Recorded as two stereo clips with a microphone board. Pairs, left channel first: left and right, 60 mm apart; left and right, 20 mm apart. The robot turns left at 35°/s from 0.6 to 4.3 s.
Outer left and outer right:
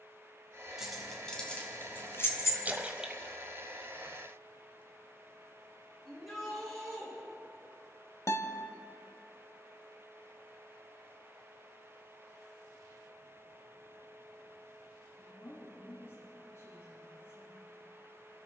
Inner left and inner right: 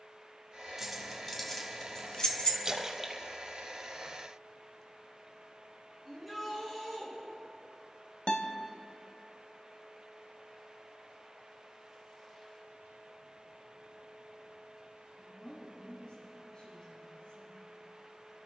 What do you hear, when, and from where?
0.8 s keys jangling: 5° right (ahead or behind), 3 m; by 2.5 s 55° left (ahead or behind), 3 m
2.6 s a splash: 25° right (ahead or behind), 1.2 m; by 4.8 s 30° left (ahead or behind), 1.2 m
6.0 s a shout: centre (ahead or behind), 6.5 m
8.3 s a guitar: 55° left (ahead or behind), 1.1 m
15.2 s a woman speaking: 45° left (ahead or behind), 6.5 m